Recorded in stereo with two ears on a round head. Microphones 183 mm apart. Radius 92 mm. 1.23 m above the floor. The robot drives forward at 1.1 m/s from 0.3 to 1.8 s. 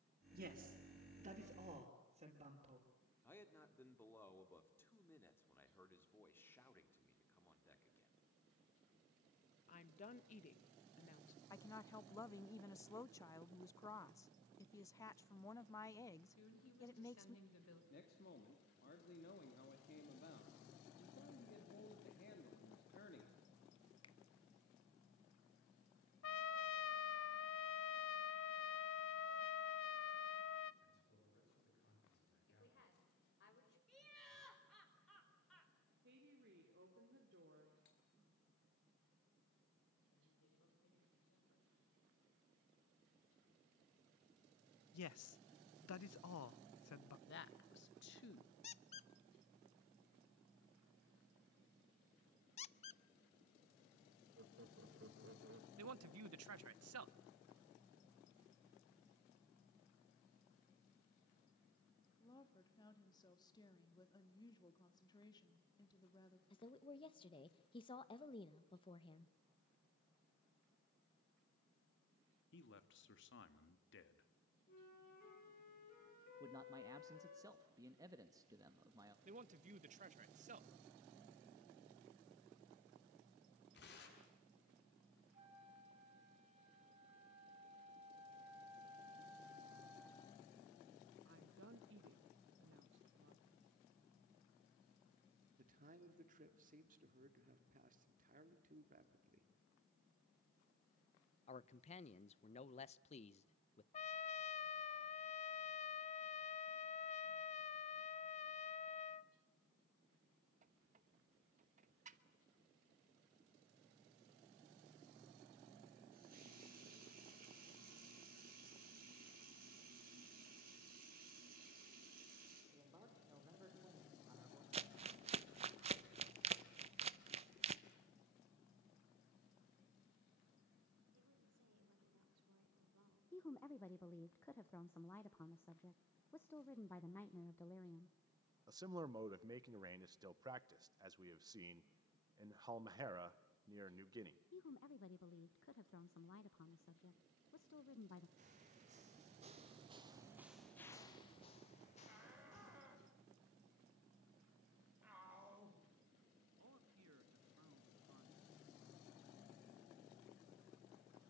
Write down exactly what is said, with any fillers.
Yes, that is all, said Bumpo. I had not been below above two minutes when I heard his voice shouting to me to come on deck again. I'm done eating, announced Bumpo. I cannot help loving even a slow child who is cross. If he is hatched from one of my eggs, yet it makes me... Next moment, hardly knowing how it came about, he tried to get hold of the handle and was turning it. If we had, I would... Katie Reed opened the door. Yes, that is all, said Bumpo. That's two. They want to view the treasure itself. Lawford found himself staring with unusual concentration into the rather... As though it were yesterday, he saw Evelina before him. He left Sir Simon dead. Would not my absence itself be an evidence to them of my... They want to view the treasure itself. I'm done eating, announced Plum. The time of the trip seems to her to have passed entirely too rapidly. Our companions were no less pleased with... We embarked November twentieth on our most... They wouldn't say whether that was right or wrong. He whom everybody believed could have thrown some light upon the subject was still ridden by the nightmare of delirium. A similar mode of making rain is still practiced, as we have seen in Halmahera near New Guinea. He whom everybody believed could have thrown some light upon the subject was still ridden by the...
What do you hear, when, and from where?
0.3 s a man speaking: 50° right (ahead or behind), 3 m; by 2.9 s 30° right (ahead or behind), 4 m
3.2 s a man speaking: 10° left (ahead or behind), 3 m
9.7 s a woman speaking: 40° left (ahead or behind), 1.4 m
11.5 s a woman speaking: 15° left (ahead or behind), 0.6 m
16.4 s a woman speaking: 80° left, 5 m
17.9 s a man speaking: 50° left (ahead or behind), 2.5 m
24.0 s a finger snap: 25° left (ahead or behind), 0.8 m
26.2 s a trumpet: 70° left (ahead or behind), 1.2 m
30.8 s a man speaking: 55° left (ahead or behind), 10 m
32.5 s a woman speaking: 55° left (ahead or behind), 5.5 m
33.9 s laughter: 5° left (ahead or behind), 4.5 m
36.0 s a woman speaking: 50° right (ahead or behind), 4 m
37.9 s cutlery clinking: 65° left (ahead or behind), 5.5 m
40.1 s a woman speaking: 75° left (ahead or behind), 7 m
44.9 s a man speaking: 85° left, 0.5 m
47.3 s a woman speaking: 60° left (ahead or behind), 1.4 m
48.6 s a squeak: 30° left (ahead or behind), 0.5 m
54.4 s laughter: 60° right (ahead or behind), 1.6 m
55.8 s a man speaking: 80° right, 0.8 m
62.2 s a woman speaking: 20° left (ahead or behind), 2.5 m
66.5 s a woman speaking: 25° left (ahead or behind), 1.4 m
72.5 s a man speaking: 60° left (ahead or behind), 1.9 m
74.7 s a flute: 45° left (ahead or behind), 8 m
76.4 s a man speaking: 15° right (ahead or behind), 1.2 m
79.2 s a man speaking: 35° right (ahead or behind), 0.9 m
83.7 s tearing paper: 55° left (ahead or behind), 7.5 m
85.3 s a flute: 30° right (ahead or behind), 5 m
91.2 s a woman speaking: 65° right (ahead or behind), 1.3 m
95.6 s a man speaking: 40° right (ahead or behind), 2.5 m
101.5 s a man speaking: 30° left (ahead or behind), 0.7 m
103.9 s a trumpet: 30° left (ahead or behind), 0.6 m
110.6 s a squeak: 35° right (ahead or behind), 1.1 m
116.1 s a running tap: 45° right (ahead or behind), 10 m
122.7 s a man speaking: 15° right (ahead or behind), 4.5 m
124.7 s crumpling: 30° right (ahead or behind), 0.7 m
131.1 s a woman speaking: 85° right, 4.5 m
133.3 s a woman speaking: 10° left (ahead or behind), 0.8 m
138.7 s a man speaking: 20° right (ahead or behind), 0.9 m
144.5 s a woman speaking: 65° left (ahead or behind), 0.7 m
148.4 s footsteps: 40° right (ahead or behind), 3.5 m; by 153.1 s 40° left (ahead or behind), 4 m
152.1 s a shout: 10° right (ahead or behind), 6 m
156.6 s a man speaking: 80° right, 1.9 m